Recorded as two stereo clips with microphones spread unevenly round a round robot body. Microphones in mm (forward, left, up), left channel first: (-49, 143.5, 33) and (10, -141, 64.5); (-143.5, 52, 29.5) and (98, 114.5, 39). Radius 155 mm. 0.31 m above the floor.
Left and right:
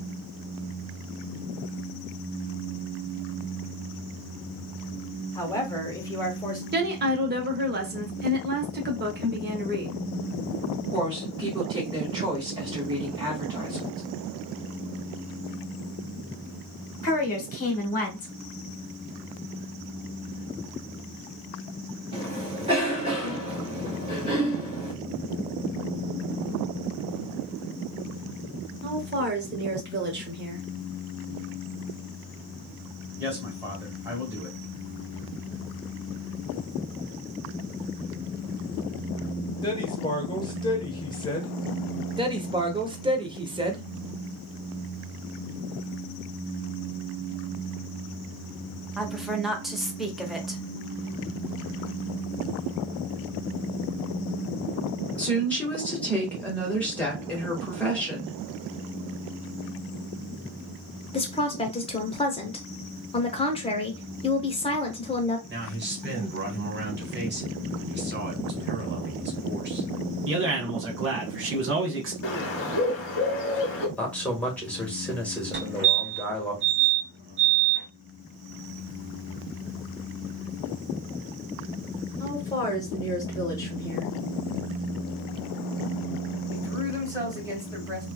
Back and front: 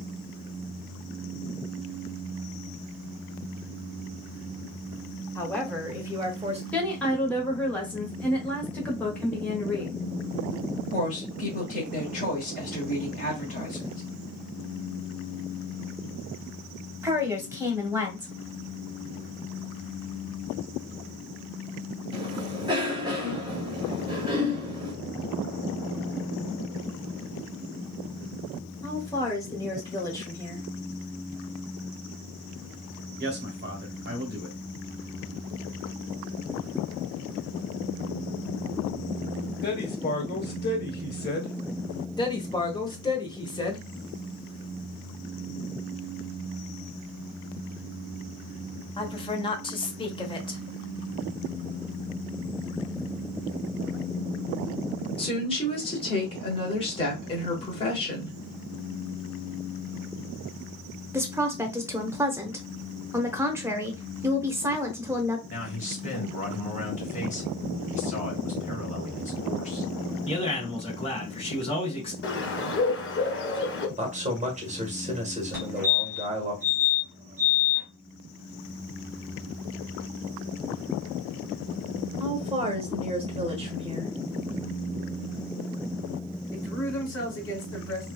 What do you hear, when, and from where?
5.3 s a woman speaking: 145° left, 1.2 m; by 6.6 s 50° left, 1.3 m
6.7 s a woman speaking: 90° right, 1.0 m
10.9 s a woman speaking: 155° right, 1.5 m
17.0 s a woman speaking: 95° left, 1.2 m
22.1 s a cough: 25° right, 1.5 m
28.8 s a woman speaking: 105° right, 1.4 m
33.2 s a man speaking: 10° left, 1.9 m
39.6 s a man speaking: 165° left, 1.7 m
42.2 s a man speaking: 140° right, 0.9 m
49.0 s a woman speaking: 175° left, 0.9 m
55.2 s a woman speaking: 165° left, 1.4 m
61.1 s a woman speaking: 85° left, 0.9 m
65.5 s a man speaking: 120° right, 1.7 m
70.3 s a man speaking: 110° right, 1.6 m
72.2 s a bird: 150° left, 1.1 m
74.0 s a man speaking: 35° left, 1.4 m
75.5 s a fire alarm: 55° right, 2 m
82.2 s a woman speaking: 55° left, 1.2 m
86.5 s a woman speaking: 160° right, 2 m